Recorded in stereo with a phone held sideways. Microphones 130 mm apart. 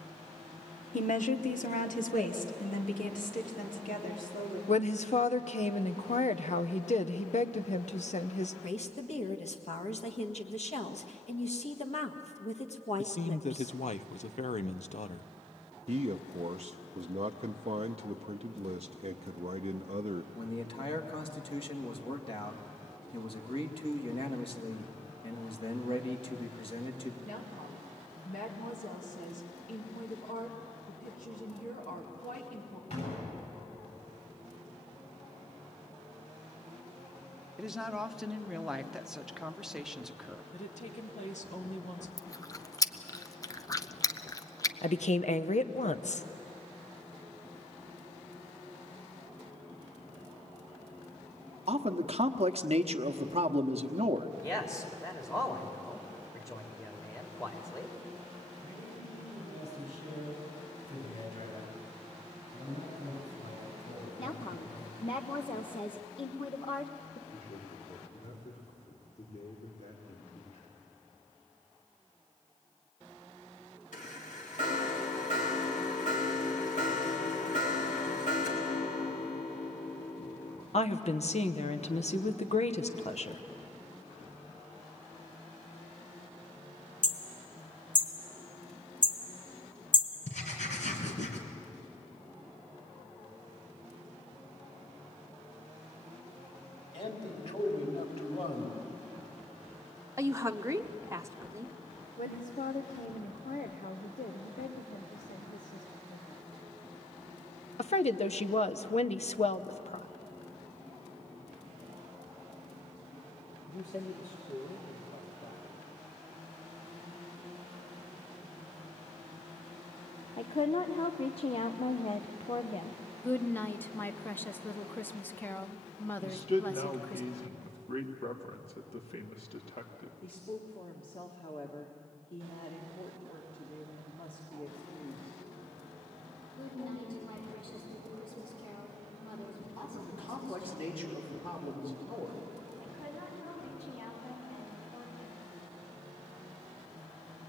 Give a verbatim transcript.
He measured these around his waist and then began to stitch them together slowly. When his father came and inquired how he did, he begged of him to send his... Trace the beard as far as the hinge of the shells, and you see the mouth with its white lips. It seemed that his wife was a ferryman's daughter. He, of course, was not confined to the printed list and could write in other... When the entire Constitution was worked out, it was agreed to unanimously, and was then ready to be presented to... Now, Mademoiselle says, in point of art, the pictures in here are quite important. It is not often in real life that such conversations occur. It had taken place only once. I became angry at once. Often the complex nature of the problem is ignored. Yes, that is all I know, rejoined the young man quietly. Now, Pop, Mademoiselle says, in point of art... I have been seeing their intimacy with the greatest pleasure. Are you hungry? Asked Billy. When his father came and inquired how he did, he begged him to send his sister to him. Affrighted though she was, Wendy swelled with pride. You send me to school? I could not help reaching out my head toward them. Good night, my precious little Christmas carol. Mother's blessed Christmas. Great reverence at the famous detective. He spoke for himself, however. He had important work to do and must be excused. Good night, my precious little Christmas carol. Mother's blessed. The complex nature of the problem is ignored. I could not help reaching out my hand.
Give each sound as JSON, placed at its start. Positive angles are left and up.
{"t": 0.9, "sound": "a woman speaking", "side_deg": 75, "distance_m": 0.9}
{"t": 4.7, "sound": "a woman speaking", "side_deg": 60, "distance_m": 0.9}
{"t": 8.6, "sound": "a woman speaking", "side_deg": 60, "distance_m": 1.7}
{"t": 13.0, "sound": "a man speaking", "side_deg": 60, "distance_m": 0.6}
{"t": 15.9, "sound": "a man speaking", "side_deg": -50, "distance_m": 0.6}
{"t": 20.3, "sound": "a man speaking", "side_deg": 45, "distance_m": 2.0}
{"t": 27.2, "sound": "a woman speaking", "side_deg": 80, "distance_m": 2.5}
{"t": 32.9, "sound": "a door slam", "side_deg": 60, "distance_m": 9.5}
{"t": 37.6, "sound": "a woman speaking", "side_deg": -5, "distance_m": 1.1}
{"t": 40.5, "sound": "a woman speaking", "side_deg": 65, "distance_m": 2.0}
{"t": 42.2, "sound": "chewing", "side_deg": 25, "distance_m": 0.6}
{"t": 44.8, "sound": "a woman speaking", "side_deg": 65, "distance_m": 0.8}
{"t": 51.7, "sound": "a man speaking", "side_deg": -50, "distance_m": 1.0}
{"t": 54.4, "sound": "a man speaking", "side_deg": 25, "distance_m": 3.5}
{"t": 58.6, "sound": "a man speaking", "side_deg": 55, "distance_m": 7.5}
{"t": 64.2, "sound": "a woman speaking", "side_deg": 40, "distance_m": 0.9}
{"t": 67.3, "sound": "a man speaking", "side_deg": 65, "distance_m": 4.0}
{"t": 73.9, "sound": "a chime", "side_deg": 75, "distance_m": 4.0}
{"t": 80.7, "sound": "a woman speaking", "side_deg": 60, "distance_m": 1.1}
{"t": 87.0, "sound": "hammering", "side_deg": 75, "distance_m": 1.6}
{"t": 90.2, "sound": "writing", "side_deg": 65, "distance_m": 3.0}
{"t": 96.9, "sound": "a man speaking", "side_deg": 55, "distance_m": 4.5}
{"t": 100.2, "sound": "a woman speaking", "side_deg": -20, "distance_m": 0.9}
{"t": 102.2, "sound": "a woman speaking", "side_deg": 80, "distance_m": 1.2}
{"t": 107.8, "sound": "a woman speaking", "side_deg": 55, "distance_m": 0.7}
{"t": 113.7, "sound": "a man speaking", "side_deg": 70, "distance_m": 1.9}
{"t": 120.4, "sound": "a woman speaking", "side_deg": 50, "distance_m": 0.8}
{"t": 123.2, "sound": "a woman speaking", "side_deg": 15, "distance_m": 1.0}
{"t": 126.2, "sound": "a man speaking", "side_deg": 50, "distance_m": 2.0}
{"t": 130.2, "sound": "a woman speaking", "side_deg": 45, "distance_m": 2.0}
{"t": 136.6, "sound": "a woman speaking", "side_deg": 40, "distance_m": 4.0}
{"t": 139.8, "sound": "a man speaking", "side_deg": 45, "distance_m": 5.0}
{"t": 142.8, "sound": "a woman speaking", "side_deg": 55, "distance_m": 7.5}